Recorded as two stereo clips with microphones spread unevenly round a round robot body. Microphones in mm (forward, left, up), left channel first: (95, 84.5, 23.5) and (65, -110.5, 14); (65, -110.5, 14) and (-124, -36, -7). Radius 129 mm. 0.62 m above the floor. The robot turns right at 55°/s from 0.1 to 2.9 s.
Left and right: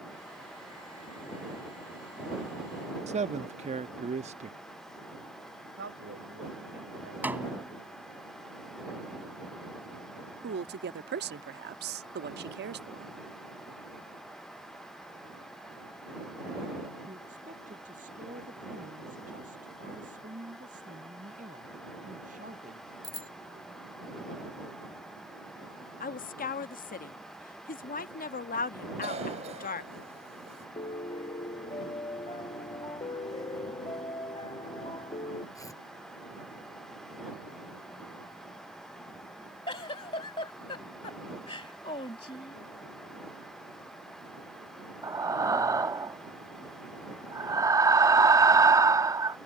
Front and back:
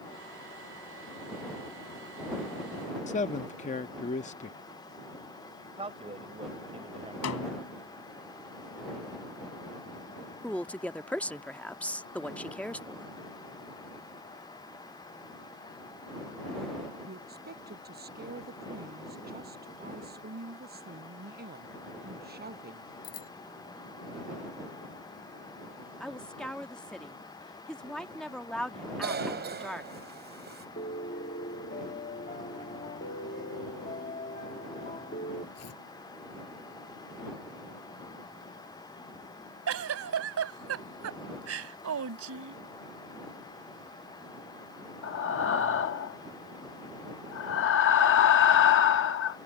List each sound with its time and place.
3.1 s a man speaking: 65° right
5.8 s a man speaking: 140° right
7.2 s a snare drum: 15° right
10.4 s a woman speaking: 110° right
17.1 s a woman speaking: 160° right
23.0 s a bicycle bell: 20° left
26.0 s a woman speaking: 70° left
29.0 s a cough: 165° right
30.8 s a piano: 25° left
35.5 s tearing paper: 10° left
39.7 s a giggle: 155° left
45.0 s breathing: 30° right